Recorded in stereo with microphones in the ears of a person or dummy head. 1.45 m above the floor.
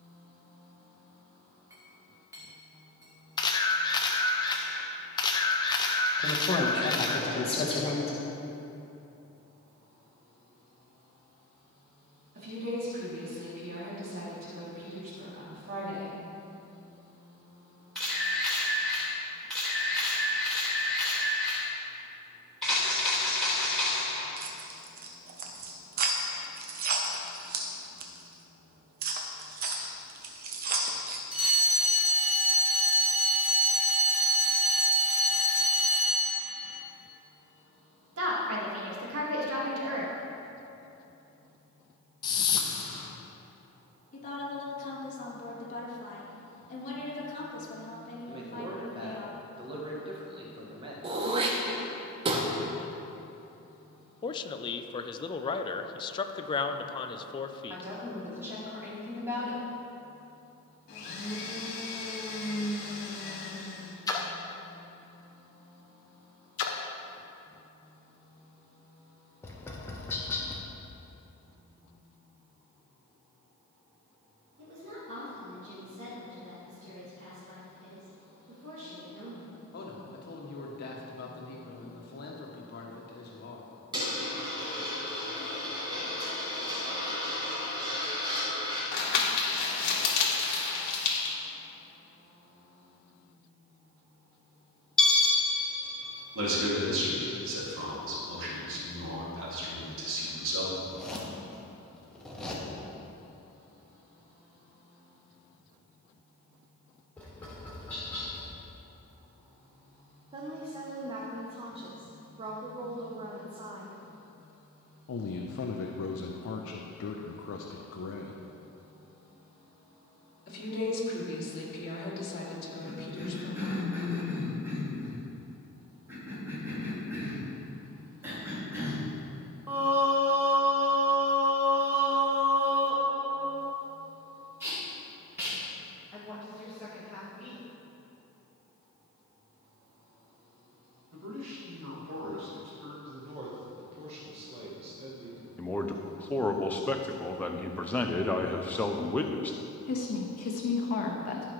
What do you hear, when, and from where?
1.7 s a clink: 15° right (ahead or behind), 2 m
3.4 s a camera shutter: 25° left (ahead or behind), 0.6 m
6.2 s a woman speaking: 35° left (ahead or behind), 1.3 m
12.3 s a woman speaking: 45° right (ahead or behind), 3 m
17.9 s a camera shutter: 5° left (ahead or behind), 3 m
24.4 s tearing paper: 45° right (ahead or behind), 0.8 m
31.3 s a fire alarm: 5° right (ahead or behind), 1.9 m
38.2 s a woman speaking: 85° right, 2 m
42.2 s a whoosh: 25° left (ahead or behind), 1.0 m
44.1 s a woman speaking: 40° left (ahead or behind), 2.5 m
48.3 s a man speaking: 25° right (ahead or behind), 1.7 m
51.0 s throat clearing: 30° right (ahead or behind), 1.0 m
54.2 s a man speaking: 25° left (ahead or behind), 0.6 m
57.7 s a woman speaking: 15° right (ahead or behind), 3 m
60.9 s a blender: 50° left (ahead or behind), 2.0 m
64.1 s a splash: 20° left (ahead or behind), 0.7 m
66.6 s a splash: 70° left (ahead or behind), 0.9 m
69.4 s tapping: 15° left (ahead or behind), 1.1 m
74.6 s a woman speaking: 45° right (ahead or behind), 3 m
79.7 s a man speaking: 60° left (ahead or behind), 1.5 m
83.9 s a dropped coin: 25° right (ahead or behind), 2.5 m
88.9 s crumpling: 55° left (ahead or behind), 2 m
95.0 s an alarm: 5° left (ahead or behind), 3.5 m
96.3 s a man speaking: 80° right, 2.5 m
100.8 s a zipper: 5° left (ahead or behind), 1.5 m
107.2 s tapping: 10° left (ahead or behind), 2.5 m
110.3 s a woman speaking: 25° right (ahead or behind), 0.9 m
115.1 s a man speaking: 75° left (ahead or behind), 0.7 m
120.5 s a woman speaking: 55° left (ahead or behind), 2.5 m
122.8 s a cough: 15° right (ahead or behind), 3.5 m
129.7 s singing: 15° right (ahead or behind), 1.1 m
134.6 s tape being pulled: 10° right (ahead or behind), 2.5 m
136.1 s a woman speaking: 5° left (ahead or behind), 1.8 m
141.1 s a man speaking: 75° right (ahead or behind), 2.5 m
143.1 s a man speaking: 35° right (ahead or behind), 1.2 m
145.6 s a man speaking: 10° left (ahead or behind), 0.6 m
149.9 s a woman speaking: 55° left (ahead or behind), 1.3 m